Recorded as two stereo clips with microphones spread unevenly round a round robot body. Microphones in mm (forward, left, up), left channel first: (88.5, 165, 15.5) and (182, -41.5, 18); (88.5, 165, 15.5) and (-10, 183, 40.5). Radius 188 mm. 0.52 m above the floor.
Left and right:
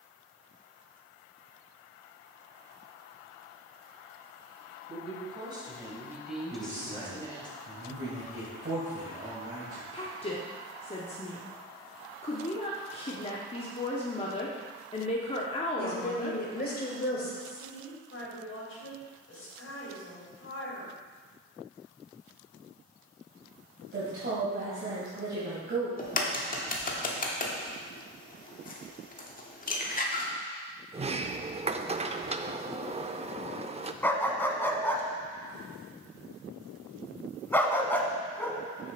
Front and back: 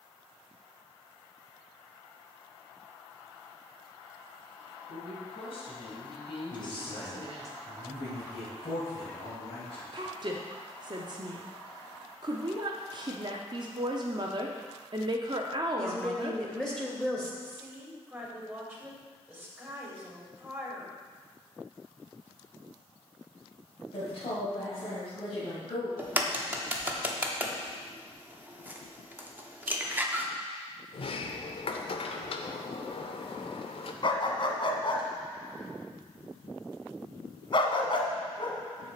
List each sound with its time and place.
4.9 s a woman speaking: 5° right, 3.5 m; by 7.5 s 45° left, 3 m
6.5 s a man speaking: 20° right, 3 m
9.9 s a woman speaking: 150° left, 0.7 m
15.8 s a woman speaking: 70° left, 2.5 m
17.4 s a woman speaking: 95° left, 3 m
23.9 s a woman speaking: 25° right, 3 m
26.0 s a crack: 85° left, 1.2 m
30.9 s a sliding door: straight ahead, 0.7 m
34.0 s a dog barking: 30° left, 1.4 m